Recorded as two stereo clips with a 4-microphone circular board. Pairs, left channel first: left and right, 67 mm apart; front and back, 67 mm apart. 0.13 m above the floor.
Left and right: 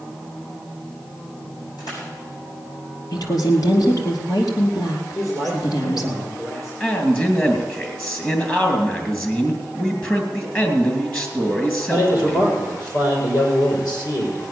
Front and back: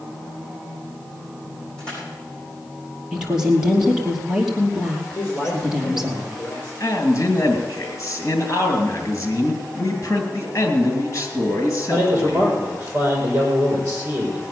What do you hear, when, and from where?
1.8 s crushing: 75° left, 6.5 m
3.1 s a woman speaking: 100° left, 3 m
5.2 s a man speaking: 55° left, 3 m
6.8 s a man speaking: 30° left, 2.5 m
11.9 s a man speaking: 115° left, 5 m